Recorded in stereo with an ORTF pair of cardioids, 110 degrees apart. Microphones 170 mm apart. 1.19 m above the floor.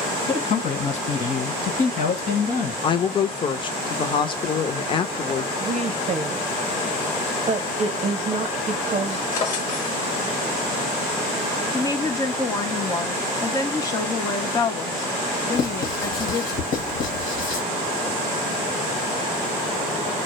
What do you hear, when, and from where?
0.3 s a man speaking: 50° left, 1.2 m
2.8 s a woman speaking: 30° left, 0.6 m
5.6 s a woman speaking: 45° right, 0.7 m
9.3 s a drawer: 55° left, 1.0 m
11.7 s a woman speaking: 20° left, 0.8 m
15.5 s writing: 55° left, 1.1 m